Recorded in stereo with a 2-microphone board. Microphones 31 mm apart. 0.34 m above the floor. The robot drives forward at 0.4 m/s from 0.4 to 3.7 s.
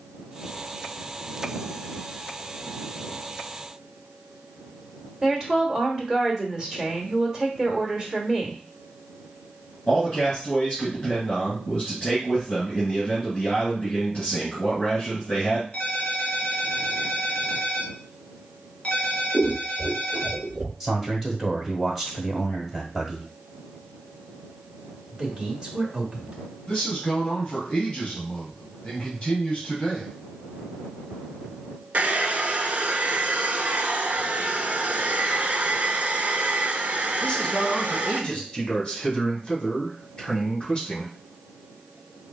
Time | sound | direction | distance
5.2 | a woman speaking | 20° right (ahead or behind) | 1.1 m
9.9 | a man speaking | 25° left (ahead or behind) | 2 m
15.7 | a ringtone | 30° left (ahead or behind) | 1.6 m
19.3 | scissors | 20° right (ahead or behind) | 0.9 m
20.8 | a man speaking | 5° right (ahead or behind) | 0.9 m
25.1 | a man speaking | 20° right (ahead or behind) | 1.2 m
26.7 | a man speaking | 15° left (ahead or behind) | 1.8 m
31.9 | a hair dryer | 55° right (ahead or behind) | 0.6 m
37.2 | a man speaking | 20° left (ahead or behind) | 0.9 m
38.5 | a man speaking | 20° left (ahead or behind) | 2.5 m